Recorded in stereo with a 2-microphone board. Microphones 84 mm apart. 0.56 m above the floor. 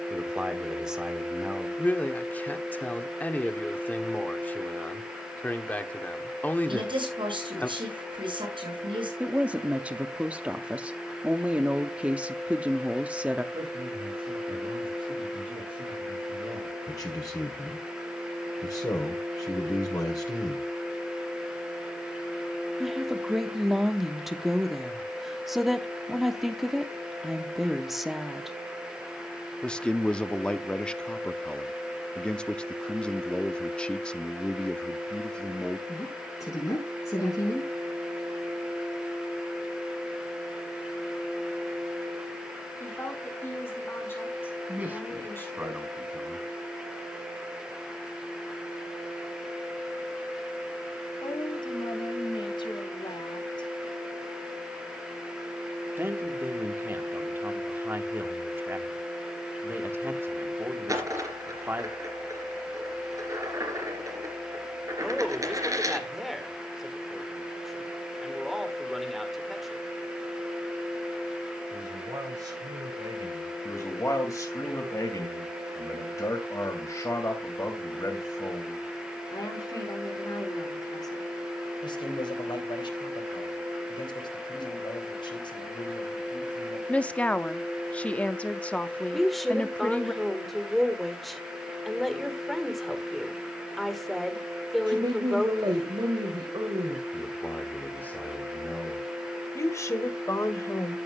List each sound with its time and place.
0.1 s a man speaking: 10° right (ahead or behind), 1.8 m
1.8 s a man speaking: 20° left (ahead or behind), 1.1 m
6.7 s a woman speaking: 75° right (ahead or behind), 8.5 m
9.2 s a woman speaking: 15° right (ahead or behind), 0.8 m
13.5 s a man speaking: 70° right (ahead or behind), 6.5 m
16.9 s a man speaking: 45° left (ahead or behind), 1.7 m
22.8 s a woman speaking: centre (ahead or behind), 1.2 m
29.6 s a man speaking: 10° left (ahead or behind), 0.6 m
35.9 s a woman speaking: 40° left (ahead or behind), 6 m
42.8 s a woman speaking: 25° left (ahead or behind), 6 m
44.7 s a man speaking: 20° right (ahead or behind), 4 m
51.2 s a woman speaking: 70° left (ahead or behind), 3.5 m
56.0 s a man speaking: 25° right (ahead or behind), 1.5 m
60.9 s a dropped coin: 40° right (ahead or behind), 3 m
65.0 s a man speaking: centre (ahead or behind), 1.9 m
71.7 s a man speaking: 45° right (ahead or behind), 9.5 m
73.7 s a man speaking: 40° left (ahead or behind), 2.5 m
79.3 s a woman speaking: 50° left (ahead or behind), 7 m
81.8 s a man speaking: 65° left (ahead or behind), 3 m
86.9 s a woman speaking: 15° left (ahead or behind), 0.6 m
89.1 s a woman speaking: centre (ahead or behind), 1.9 m
94.9 s a woman speaking: 60° right (ahead or behind), 2.5 m
97.1 s a man speaking: 25° left (ahead or behind), 1.7 m
99.5 s a woman speaking: 40° left (ahead or behind), 1.8 m